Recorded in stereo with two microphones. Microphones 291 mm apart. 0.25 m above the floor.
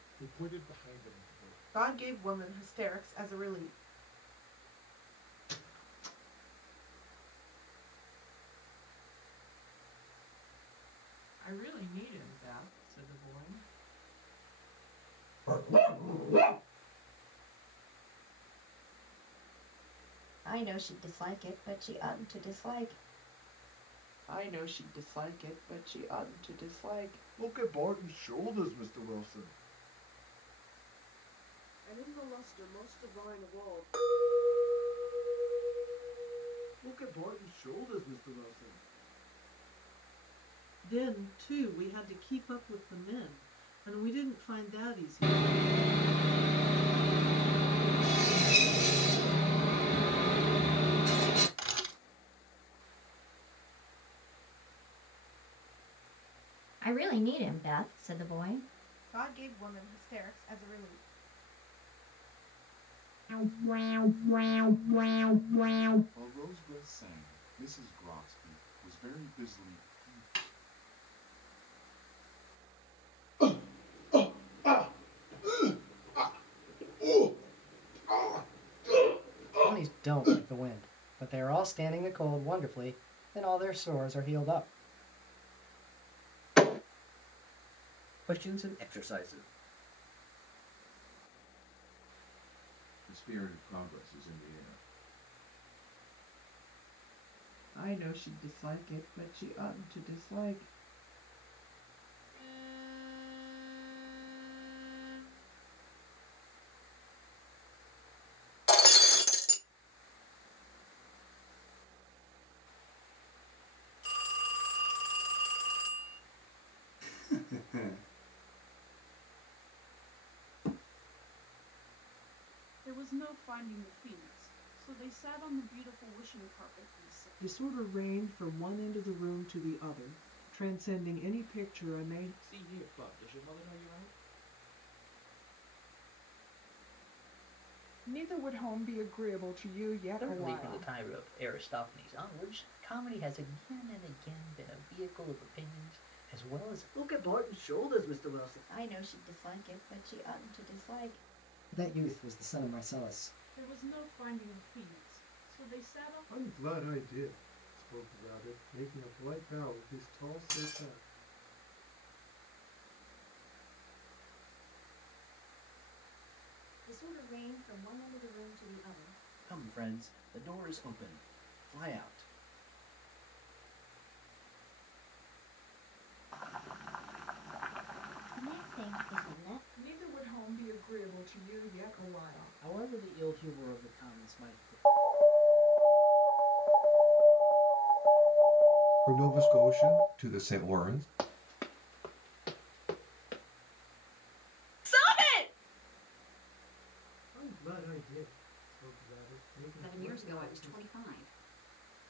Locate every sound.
0.2 s a man speaking: 55° left (ahead or behind), 2.5 m; by 1.6 s 30° left (ahead or behind), 1.9 m
1.7 s a woman speaking: 20° right (ahead or behind), 1.5 m
5.5 s a squeak: 75° left (ahead or behind), 3 m
11.4 s a woman speaking: 55° left (ahead or behind), 2.5 m
15.5 s a dog barking: 80° left, 2.5 m
20.4 s a woman speaking: 15° right (ahead or behind), 1.6 m
24.3 s a woman speaking: 20° right (ahead or behind), 1.0 m
27.4 s a man speaking: 25° right (ahead or behind), 1.0 m
31.9 s a woman speaking: 70° left (ahead or behind), 4 m
33.9 s a clink: 20° right (ahead or behind), 0.8 m
36.8 s a man speaking: 60° left (ahead or behind), 3 m
40.8 s a woman speaking: 60° left (ahead or behind), 2.5 m
45.2 s sawing: 25° left (ahead or behind), 0.7 m
51.6 s a camera shutter: 45° right (ahead or behind), 0.7 m
56.8 s a woman speaking: 40° left (ahead or behind), 1.4 m
59.1 s a woman speaking: 25° left (ahead or behind), 1.2 m
63.3 s an alarm: 55° left (ahead or behind), 3.5 m
66.2 s a man speaking: 20° right (ahead or behind), 1.6 m
70.3 s a snare drum: 65° right (ahead or behind), 0.9 m
73.4 s a shout: 50° left (ahead or behind), 2.5 m
79.6 s a man speaking: centre (ahead or behind), 1.0 m
86.6 s a thud: centre (ahead or behind), 0.6 m
88.3 s a man speaking: 10° right (ahead or behind), 1.0 m
93.1 s a man speaking: 55° left (ahead or behind), 3 m
97.8 s a woman speaking: 45° left (ahead or behind), 2.5 m
102.3 s a violin: 15° right (ahead or behind), 1.3 m
108.7 s breaking glass: 35° left (ahead or behind), 0.6 m
114.0 s a phone ringing: 50° left (ahead or behind), 1.1 m
117.0 s laughter: 65° left (ahead or behind), 3 m
120.7 s a thud: 75° left (ahead or behind), 1.1 m
122.8 s a woman speaking: 25° right (ahead or behind), 1.0 m
127.4 s a woman speaking: 65° left (ahead or behind), 2 m
132.4 s a woman speaking: 65° left (ahead or behind), 2.5 m
138.1 s a woman speaking: centre (ahead or behind), 1.0 m
140.2 s a man speaking: centre (ahead or behind), 1.1 m
146.9 s a man speaking: 55° left (ahead or behind), 2.5 m
148.7 s a woman speaking: 25° left (ahead or behind), 1.6 m
151.7 s a man speaking: 60° left (ahead or behind), 2.5 m
153.6 s a woman speaking: 55° left (ahead or behind), 2.5 m
156.3 s a man speaking: 70° left (ahead or behind), 3 m
160.5 s dishes clattering: 10° right (ahead or behind), 1.3 m
166.9 s a woman speaking: 60° left (ahead or behind), 3 m
169.5 s a man speaking: 15° right (ahead or behind), 1.4 m
176.3 s boiling: centre (ahead or behind), 0.5 m
178.3 s a woman speaking: 20° left (ahead or behind), 1.4 m
179.8 s a woman speaking: 50° left (ahead or behind), 3 m
182.6 s a man speaking: 25° left (ahead or behind), 1.7 m
184.8 s an alarm: 10° left (ahead or behind), 1.0 m
189.1 s a man speaking: 30° right (ahead or behind), 1.1 m
191.2 s running footsteps: 5° right (ahead or behind), 0.9 m; by 193.4 s 45° left (ahead or behind), 1.7 m
194.8 s a shout: 5° left (ahead or behind), 1.0 m
197.3 s a man speaking: 60° left (ahead or behind), 3 m
199.8 s a woman speaking: 60° left (ahead or behind), 3 m